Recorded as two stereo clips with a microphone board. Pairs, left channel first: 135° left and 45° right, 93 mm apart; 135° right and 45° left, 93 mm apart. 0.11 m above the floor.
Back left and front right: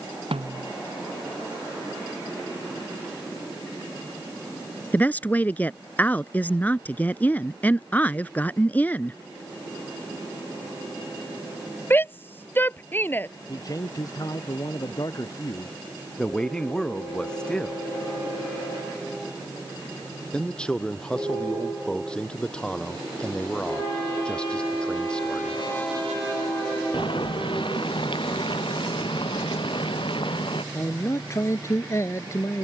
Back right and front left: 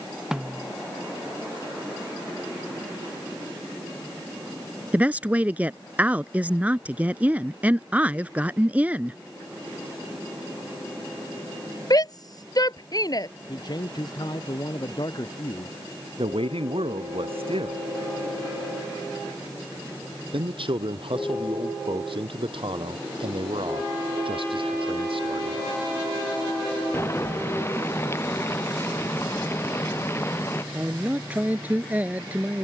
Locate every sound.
0.3 s a snare drum: 35° right
4.9 s a woman speaking: 95° left
11.9 s a shout: 165° right
13.5 s a man speaking: 175° right
16.2 s a man speaking: 55° left
20.3 s a man speaking: 55° left
26.9 s boiling: 165° left
30.7 s a man speaking: 105° left